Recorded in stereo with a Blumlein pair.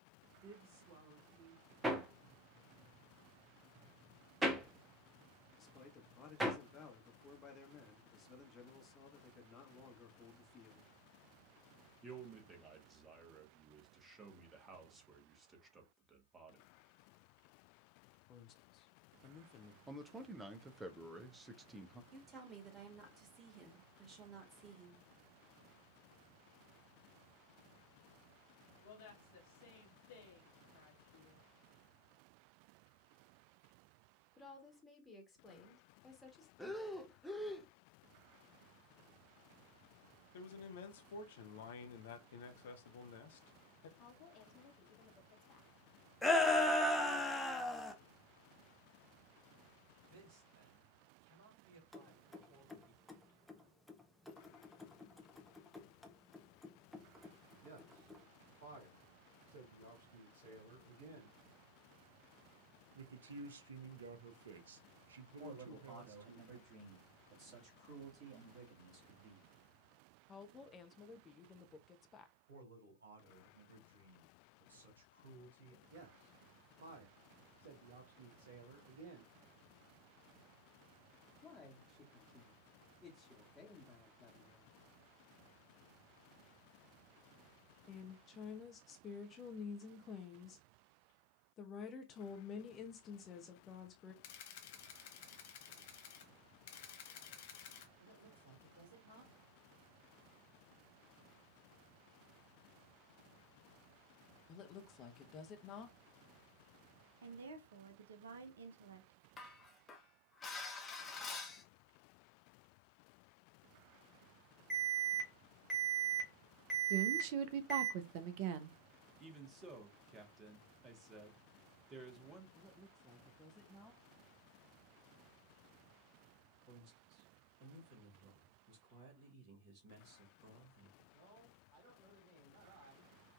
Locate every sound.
0.4 s a woman speaking: 40° right, 0.9 m
1.8 s hammering: 15° right, 1.0 m
5.6 s a man speaking: 25° left, 1.2 m
12.0 s a man speaking: 15° right, 1.3 m
18.3 s a man speaking: 35° left, 0.7 m
19.9 s a man speaking: 10° right, 0.7 m
22.1 s a woman speaking: 25° right, 1.8 m
28.8 s a woman speaking: 55° left, 1.3 m
34.4 s a woman speaking: 5° left, 1.5 m
36.6 s breathing: straight ahead, 0.5 m
40.3 s a man speaking: 55° left, 0.9 m
44.0 s a woman speaking: 40° left, 1.2 m
46.2 s a shout: 5° left, 1.0 m
50.0 s a man speaking: 55° right, 2.5 m
51.9 s keys jangling: straight ahead, 0.8 m
57.6 s a man speaking: 65° right, 2 m
63.0 s a man speaking: 65° right, 0.7 m
65.4 s a man speaking: 35° right, 2 m
70.3 s a woman speaking: 20° left, 0.6 m
72.5 s a man speaking: 65° right, 2.5 m
75.9 s a man speaking: 60° right, 0.9 m
81.4 s a man speaking: 15° left, 1.4 m
87.9 s a woman speaking: 25° left, 0.7 m
94.2 s a camera shutter: 55° left, 0.8 m
98.0 s a woman speaking: 60° right, 2 m
104.5 s a woman speaking: 35° left, 0.9 m
107.2 s a woman speaking: 65° right, 0.5 m
109.4 s dishes clattering: 20° left, 0.9 m
114.7 s an alarm: 15° right, 2 m
116.9 s a woman speaking: 45° right, 0.6 m
119.2 s a man speaking: 20° right, 1.3 m
122.5 s a woman speaking: straight ahead, 1.0 m
126.7 s a man speaking: 40° right, 2 m
131.1 s a man speaking: 40° right, 3 m